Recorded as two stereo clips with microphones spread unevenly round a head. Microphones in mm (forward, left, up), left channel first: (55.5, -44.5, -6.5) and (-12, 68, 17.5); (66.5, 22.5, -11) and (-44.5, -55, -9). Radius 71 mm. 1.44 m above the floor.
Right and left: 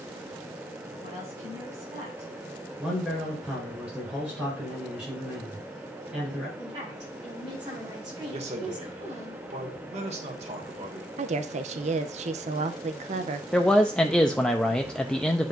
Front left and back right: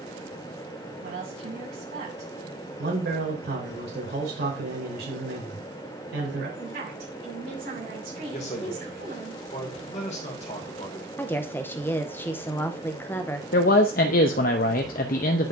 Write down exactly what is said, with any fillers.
What else can you expect? One barrel of powder was their whole stock of ammunition remaining, and threat. In fact, in Midsummer Night's Dream, yes, she's coming. But let us not talk about it. I dare say she is. She's so awfully clever. There was, and is when I write, at the end of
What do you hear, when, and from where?
1.0 s a woman speaking: 165° right, 5.5 m
2.8 s a man speaking: 155° right, 4 m
6.6 s a woman speaking: 175° right, 6 m
8.3 s a man speaking: 80° left, 2.0 m
11.2 s a woman speaking: 110° left, 0.6 m
13.5 s a man speaking: 20° left, 0.6 m